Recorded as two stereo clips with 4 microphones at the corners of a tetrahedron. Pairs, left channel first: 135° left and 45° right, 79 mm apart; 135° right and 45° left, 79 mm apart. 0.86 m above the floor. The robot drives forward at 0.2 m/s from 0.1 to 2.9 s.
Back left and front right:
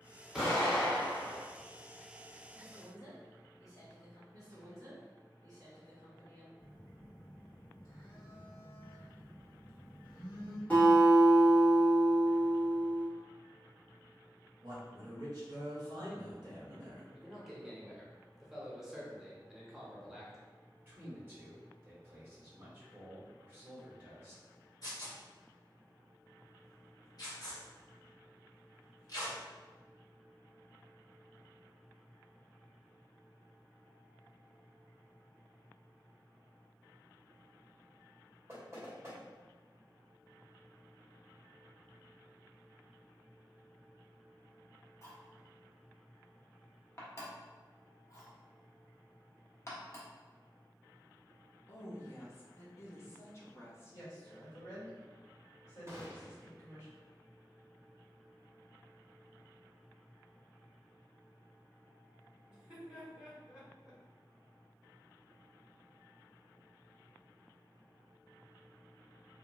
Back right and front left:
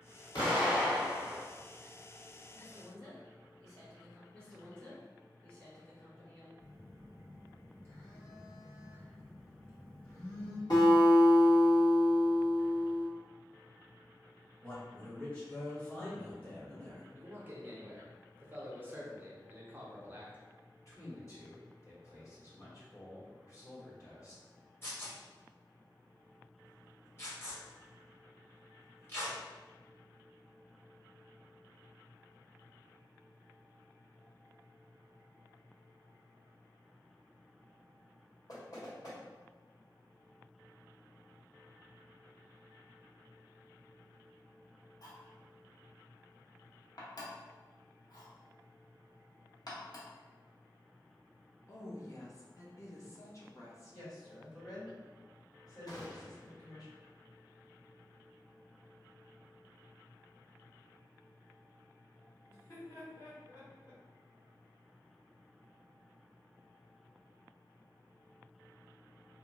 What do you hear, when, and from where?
0.3 s an explosion: 130° right, 1.6 m; by 1.4 s 135° right, 1.7 m
2.5 s a woman speaking: 175° left, 1.6 m
4.3 s a woman speaking: 65° right, 1.4 m
6.6 s a phone buzzing: 165° left, 1.7 m
10.7 s a guitar: 155° right, 1.5 m
14.6 s a man speaking: 65° right, 1.2 m
17.1 s a man speaking: 35° left, 0.7 m
20.9 s a man speaking: 100° right, 1.3 m
24.8 s tearing paper: 170° left, 1.1 m
38.5 s knocking: 105° right, 1.2 m
45.0 s cutlery clinking: 170° right, 0.8 m
51.7 s a woman speaking: 175° right, 0.7 m
53.9 s a woman speaking: 170° right, 1.8 m
55.9 s a gunshot: 100° right, 0.7 m
62.5 s laughter: 120° right, 1.5 m